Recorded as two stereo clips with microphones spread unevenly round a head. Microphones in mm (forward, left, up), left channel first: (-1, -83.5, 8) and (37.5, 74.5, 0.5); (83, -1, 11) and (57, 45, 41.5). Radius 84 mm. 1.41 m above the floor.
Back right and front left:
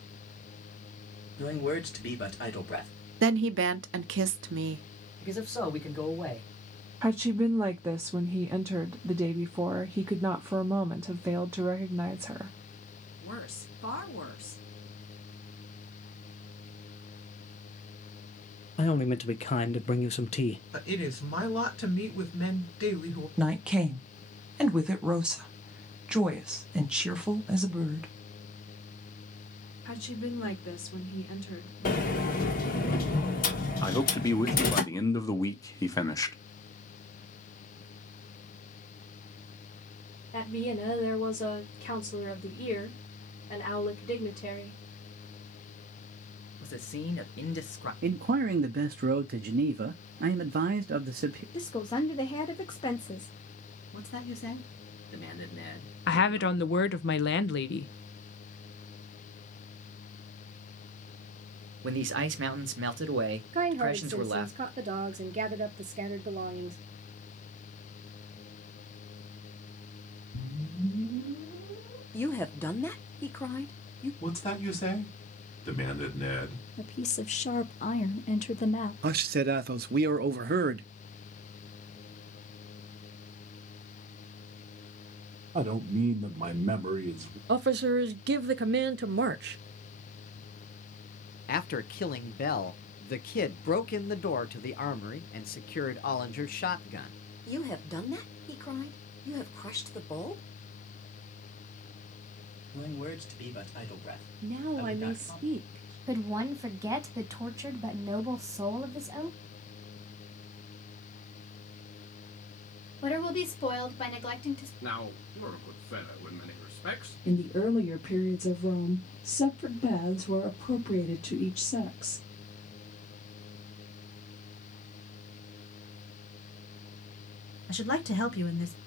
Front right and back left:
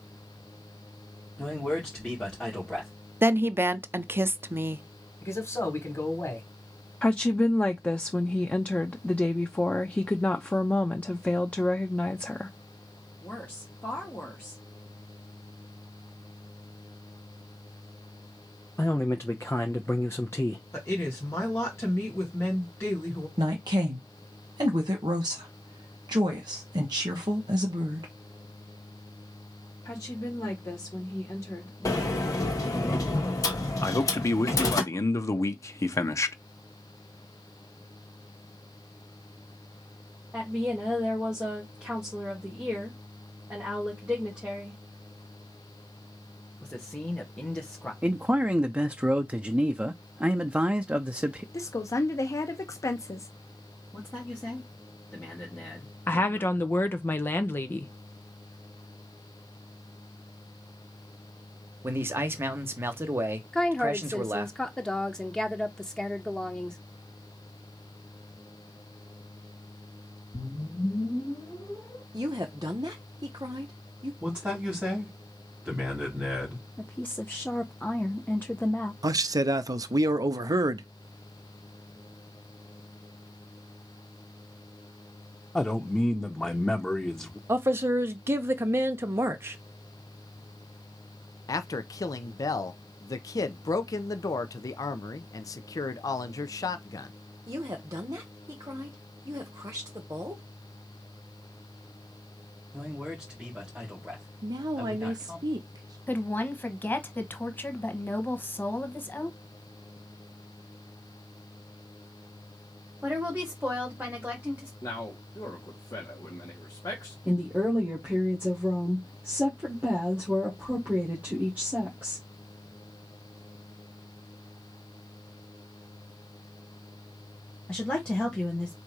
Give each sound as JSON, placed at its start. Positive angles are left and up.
{"t": 1.4, "sound": "a man speaking", "azimuth_deg": -140, "distance_m": 2.0}
{"t": 3.2, "sound": "a woman speaking", "azimuth_deg": 70, "distance_m": 0.6}
{"t": 5.2, "sound": "a man speaking", "azimuth_deg": -20, "distance_m": 1.5}
{"t": 7.0, "sound": "a woman speaking", "azimuth_deg": 0, "distance_m": 0.6}
{"t": 13.2, "sound": "a woman speaking", "azimuth_deg": -120, "distance_m": 2.0}
{"t": 18.8, "sound": "a man speaking", "azimuth_deg": -150, "distance_m": 0.6}
{"t": 20.7, "sound": "a woman speaking", "azimuth_deg": -110, "distance_m": 2.5}
{"t": 23.4, "sound": "a woman speaking", "azimuth_deg": 160, "distance_m": 1.0}
{"t": 29.9, "sound": "a woman speaking", "azimuth_deg": -110, "distance_m": 1.9}
{"t": 31.9, "sound": "a sliding door", "azimuth_deg": -70, "distance_m": 1.2}
{"t": 33.8, "sound": "a man speaking", "azimuth_deg": -35, "distance_m": 0.9}
{"t": 40.3, "sound": "a woman speaking", "azimuth_deg": -160, "distance_m": 1.8}
{"t": 46.6, "sound": "a man speaking", "azimuth_deg": -125, "distance_m": 1.1}
{"t": 48.0, "sound": "a man speaking", "azimuth_deg": 45, "distance_m": 0.5}
{"t": 51.5, "sound": "a woman speaking", "azimuth_deg": -40, "distance_m": 0.8}
{"t": 53.9, "sound": "a man speaking", "azimuth_deg": -135, "distance_m": 1.8}
{"t": 56.1, "sound": "a woman speaking", "azimuth_deg": -90, "distance_m": 0.7}
{"t": 61.8, "sound": "a man speaking", "azimuth_deg": 95, "distance_m": 0.8}
{"t": 63.5, "sound": "a woman speaking", "azimuth_deg": 30, "distance_m": 0.7}
{"t": 70.3, "sound": "a whoosh", "azimuth_deg": -105, "distance_m": 2.5}
{"t": 72.1, "sound": "a woman speaking", "azimuth_deg": 180, "distance_m": 0.7}
{"t": 74.2, "sound": "a man speaking", "azimuth_deg": -165, "distance_m": 2.0}
{"t": 76.8, "sound": "a woman speaking", "azimuth_deg": -150, "distance_m": 0.5}
{"t": 79.0, "sound": "a man speaking", "azimuth_deg": 95, "distance_m": 0.6}
{"t": 85.5, "sound": "a man speaking", "azimuth_deg": 25, "distance_m": 0.7}
{"t": 87.5, "sound": "a man speaking", "azimuth_deg": 105, "distance_m": 0.6}
{"t": 91.5, "sound": "a man speaking", "azimuth_deg": -65, "distance_m": 0.5}
{"t": 97.5, "sound": "a woman speaking", "azimuth_deg": -175, "distance_m": 1.1}
{"t": 102.7, "sound": "a man speaking", "azimuth_deg": -155, "distance_m": 2.0}
{"t": 104.4, "sound": "a woman speaking", "azimuth_deg": 120, "distance_m": 0.5}
{"t": 106.1, "sound": "a woman speaking", "azimuth_deg": 5, "distance_m": 1.1}
{"t": 113.0, "sound": "a woman speaking", "azimuth_deg": -165, "distance_m": 1.4}
{"t": 114.8, "sound": "a man speaking", "azimuth_deg": -100, "distance_m": 1.3}
{"t": 117.2, "sound": "a woman speaking", "azimuth_deg": -160, "distance_m": 1.3}
{"t": 127.7, "sound": "a woman speaking", "azimuth_deg": -125, "distance_m": 1.2}